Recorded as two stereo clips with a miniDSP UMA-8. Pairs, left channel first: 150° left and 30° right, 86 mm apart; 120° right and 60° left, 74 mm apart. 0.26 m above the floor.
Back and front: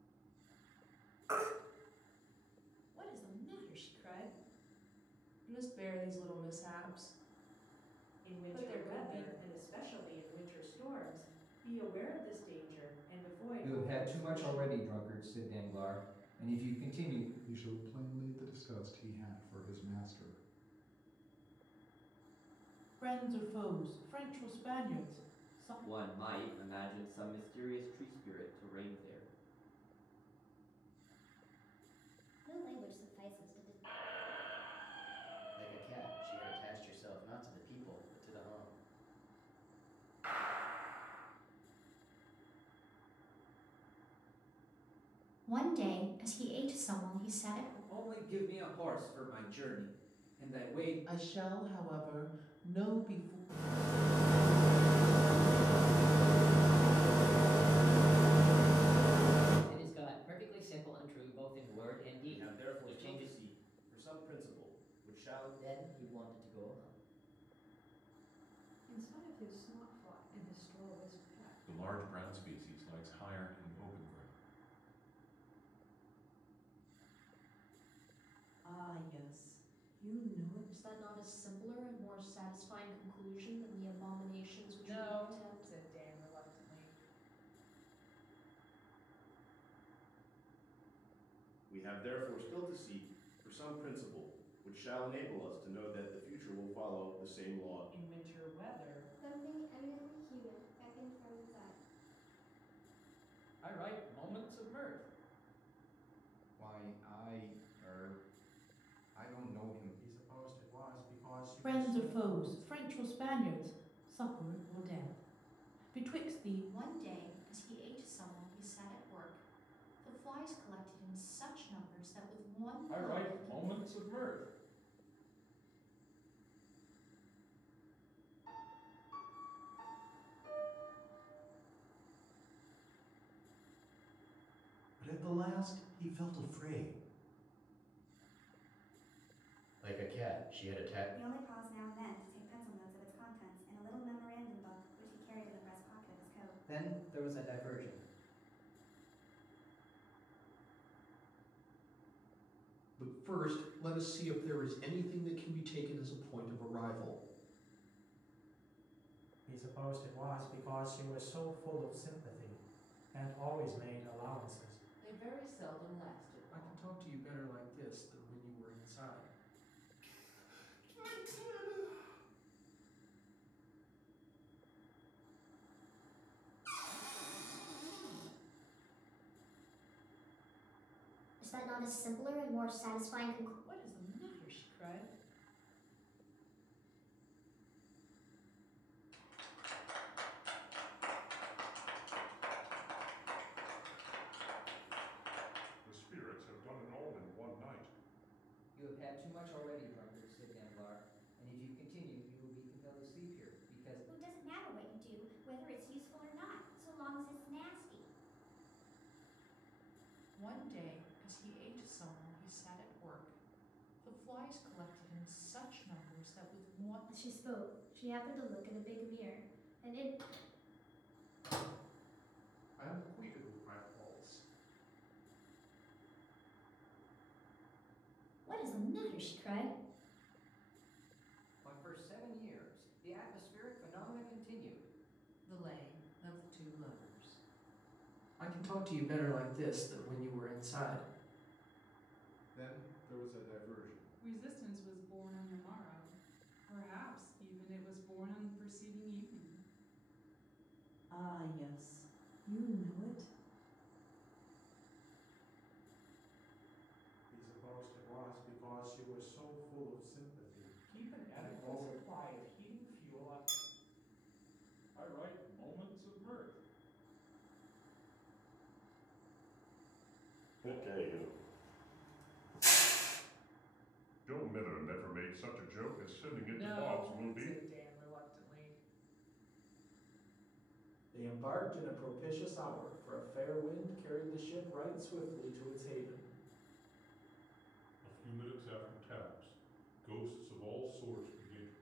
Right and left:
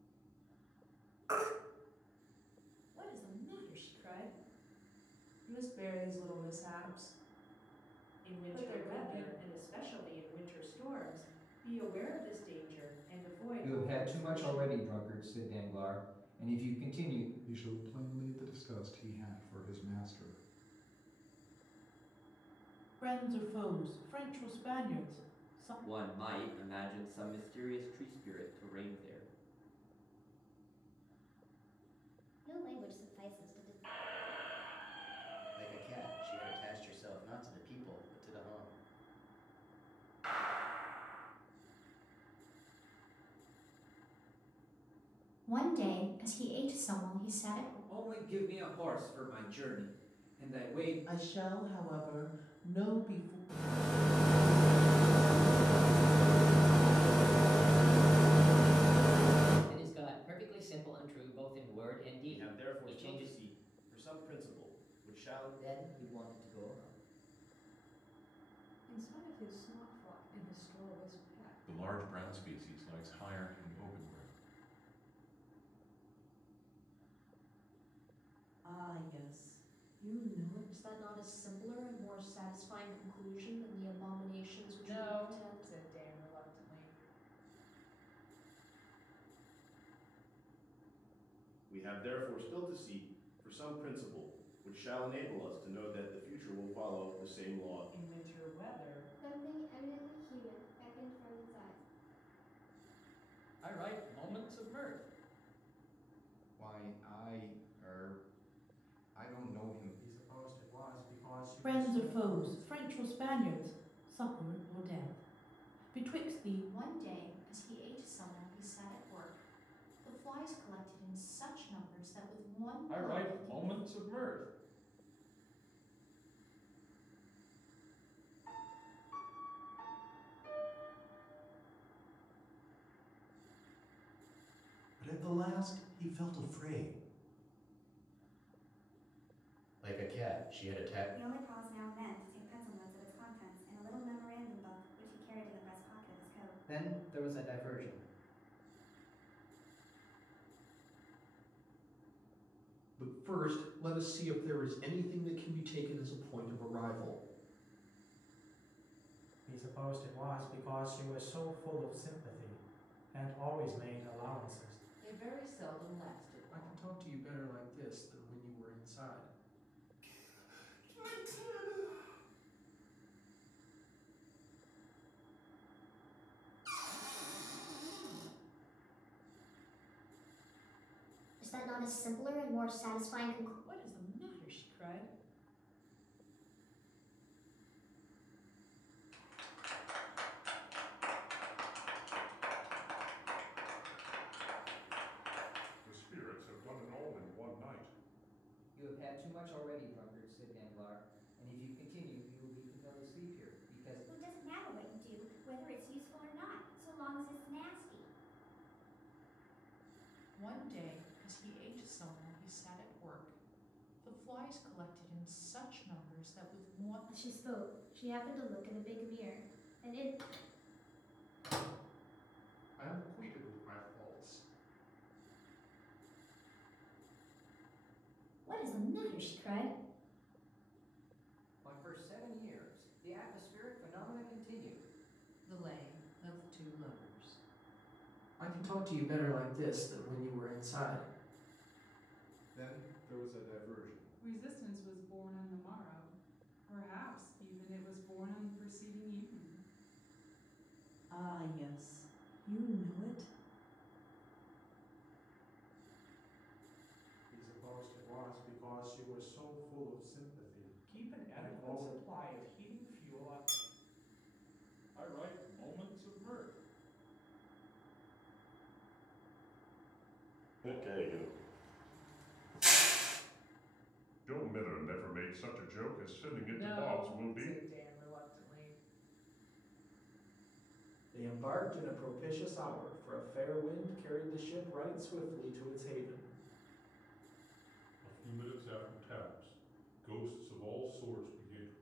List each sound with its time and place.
1.3 s a baby crying: 20° left, 0.6 m
2.9 s a woman speaking: 55° left, 1.2 m
5.5 s a woman speaking: 55° left, 1.2 m
8.2 s a woman speaking: straight behind, 2.5 m
13.6 s a man speaking: straight ahead, 1.2 m
17.5 s a man speaking: 10° right, 1.3 m
23.0 s a woman speaking: 165° right, 1.3 m
25.8 s a man speaking: 160° left, 1.7 m
32.5 s a woman speaking: straight behind, 1.3 m
33.8 s a squeak: 155° left, 1.9 m
35.6 s a man speaking: 135° left, 1.2 m
40.2 s a gunshot: 10° right, 0.7 m
45.5 s a woman speaking: 110° right, 1.1 m
47.9 s a man speaking: 120° left, 1.9 m
51.1 s a woman speaking: 135° right, 1.2 m
53.5 s a rattle: 155° left, 1.8 m
59.7 s a man speaking: 150° left, 1.1 m
62.3 s a man speaking: 45° right, 1.5 m
65.6 s a man speaking: 65° right, 1.3 m
68.9 s a woman speaking: 140° right, 1.8 m
71.7 s a man speaking: 175° left, 1.3 m
78.6 s a woman speaking: 95° left, 1.8 m
80.7 s a woman speaking: 15° left, 1.2 m
84.8 s a woman speaking: 145° right, 1.0 m
91.7 s a man speaking: 115° left, 1.7 m
97.9 s a woman speaking: 105° right, 1.9 m
99.2 s a woman speaking: 175° right, 1.7 m
103.6 s a man speaking: straight behind, 1.0 m
106.6 s a man speaking: 65° right, 1.1 m
110.0 s a man speaking: 100° right, 1.9 m
111.6 s a woman speaking: 35° left, 1.0 m
116.7 s a woman speaking: 130° right, 1.6 m
122.9 s a man speaking: 130° left, 1.5 m
128.5 s a piano: 175° left, 0.8 m
135.0 s a man speaking: 35° right, 1.5 m
139.8 s a man speaking: 20° right, 1.6 m
141.1 s a woman speaking: 110° left, 2 m
146.7 s a man speaking: 175° right, 1.2 m
153.0 s a man speaking: 85° left, 1.0 m
159.5 s a man speaking: 5° left, 1.3 m
165.0 s a woman speaking: 155° left, 1.2 m
166.5 s a man speaking: 130° left, 1.3 m
170.0 s a sneeze: 35° left, 1.4 m
176.7 s a cupboard door: 90° left, 0.7 m
181.4 s a woman speaking: 65° right, 1.1 m
183.6 s a woman speaking: 105° left, 0.9 m
189.1 s a clap: 150° left, 1.8 m
195.8 s a man speaking: 35° left, 1.0 m
198.8 s a man speaking: 90° left, 1.1 m
204.1 s a woman speaking: 45° left, 1.6 m
210.4 s a woman speaking: 170° right, 1.0 m
217.1 s a woman speaking: straight ahead, 1.3 m
220.2 s a microwave: 150° left, 1.6 m
222.8 s a man speaking: 160° left, 2 m
228.5 s a woman speaking: 65° left, 1.7 m
231.6 s a man speaking: 90° left, 1.8 m
235.5 s a woman speaking: 115° left, 1.3 m
238.4 s a man speaking: 55° left, 1.6 m
242.6 s a man speaking: 160° right, 1.3 m
244.2 s a woman speaking: 110° right, 1.3 m
251.1 s a woman speaking: 150° left, 1.9 m
257.3 s a man speaking: 110° left, 1.7 m
260.9 s a woman speaking: 175° left, 1.8 m
263.5 s a bell: 110° left, 1.0 m
264.9 s a man speaking: 150° left, 1.7 m
270.6 s a rattle: 140° left, 0.7 m
274.3 s a man speaking: 60° right, 0.9 m
276.5 s a woman speaking: 120° right, 1.2 m
281.1 s a man speaking: 170° right, 2.5 m
288.0 s a man speaking: 20° left, 1.3 m